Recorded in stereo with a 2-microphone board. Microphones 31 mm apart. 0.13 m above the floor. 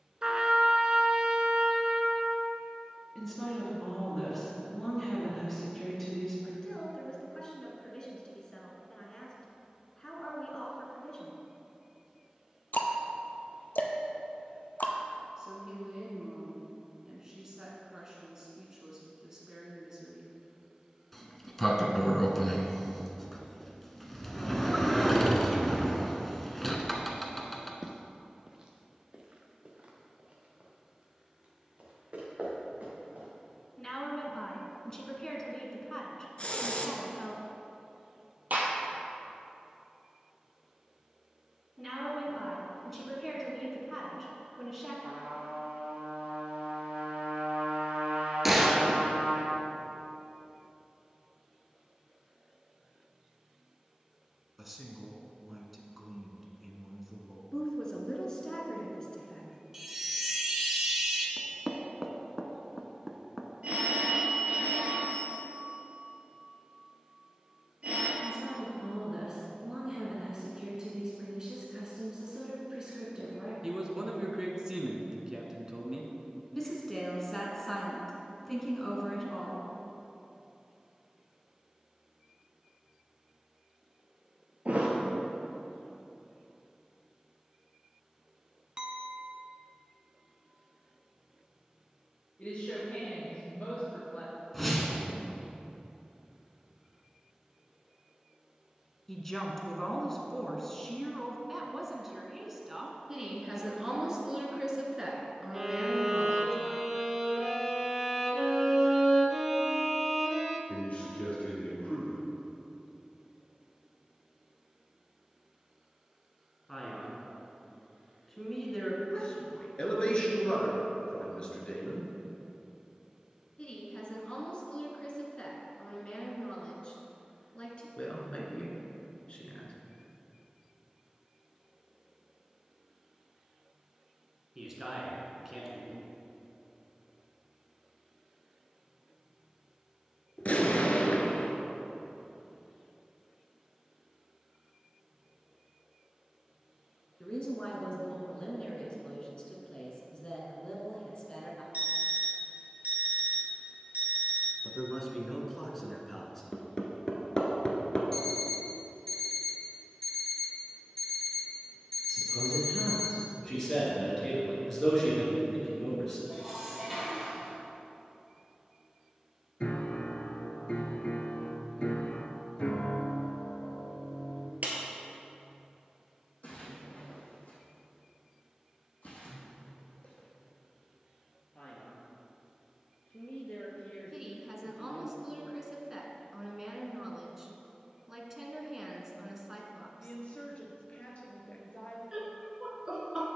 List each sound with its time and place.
0.2 s a trumpet: 30° right (ahead or behind), 0.6 m
3.1 s a woman speaking: 5° left (ahead or behind), 2.0 m
6.6 s a woman speaking: 20° left (ahead or behind), 1.6 m
12.7 s ticking: 65° left (ahead or behind), 0.8 m
15.4 s a woman speaking: 15° right (ahead or behind), 1.6 m
21.1 s a sliding door: 5° left (ahead or behind), 0.8 m
27.8 s footsteps: centre (ahead or behind), 0.9 m; by 33.3 s 45° right (ahead or behind), 3.5 m
33.8 s a woman speaking: 20° left (ahead or behind), 1.1 m
36.4 s a hiss: 40° left (ahead or behind), 0.8 m
38.5 s a gunshot: 55° right (ahead or behind), 1.3 m
41.8 s a woman speaking: 5° right (ahead or behind), 1.6 m
45.0 s a trumpet: 55° right (ahead or behind), 1.6 m
48.5 s a gunshot: 10° right (ahead or behind), 1.0 m
54.6 s a man speaking: 5° right (ahead or behind), 1.1 m
57.5 s a woman speaking: 25° left (ahead or behind), 1.4 m
59.7 s a chime: 10° right (ahead or behind), 1.1 m
61.4 s knocking: 5° right (ahead or behind), 0.7 m
63.6 s a phone ringing: 45° right (ahead or behind), 1.8 m
68.2 s a woman speaking: 20° right (ahead or behind), 1.2 m
73.6 s a man speaking: 20° right (ahead or behind), 1.1 m
76.5 s a woman speaking: 10° left (ahead or behind), 1.4 m
84.7 s a thud: 45° right (ahead or behind), 1.4 m
88.8 s a clink: 20° right (ahead or behind), 0.6 m
92.4 s a woman speaking: 40° left (ahead or behind), 1.9 m
94.5 s a whoosh: centre (ahead or behind), 1.3 m
99.1 s a woman speaking: 10° left (ahead or behind), 1.0 m
101.5 s a woman speaking: 10° right (ahead or behind), 1.0 m
103.1 s a woman speaking: 15° right (ahead or behind), 1.5 m
105.5 s a violin: 10° right (ahead or behind), 0.9 m
110.7 s a man speaking: 50° left (ahead or behind), 3 m
116.7 s a man speaking: 5° left (ahead or behind), 1.6 m
119.1 s a man speaking: 35° left (ahead or behind), 1.8 m
123.6 s a woman speaking: 35° left (ahead or behind), 1.5 m
128.0 s a man speaking: 40° left (ahead or behind), 1.5 m
134.6 s a man speaking: 15° right (ahead or behind), 1.6 m
140.4 s an explosion: 55° left (ahead or behind), 0.8 m
147.2 s a woman speaking: 30° left (ahead or behind), 1.5 m
151.7 s an alarm clock: 50° right (ahead or behind), 1.0 m
154.6 s a man speaking: 10° left (ahead or behind), 1.3 m
156.5 s hammering: 30° left (ahead or behind), 1.1 m
158.1 s an alarm clock: 20° left (ahead or behind), 1.1 m
162.1 s a man speaking: 10° left (ahead or behind), 2 m
166.3 s dishes clattering: 5° right (ahead or behind), 2.5 m
169.6 s a piano: 40° left (ahead or behind), 0.6 m
174.6 s a clap: 65° right (ahead or behind), 1.7 m
176.4 s a splash: 55° left (ahead or behind), 2.5 m
181.6 s a man speaking: 55° left (ahead or behind), 2.5 m
184.1 s a woman speaking: 10° right (ahead or behind), 1.1 m
190.0 s a woman speaking: 45° left (ahead or behind), 1.7 m
192.1 s laughter: 25° right (ahead or behind), 1.9 m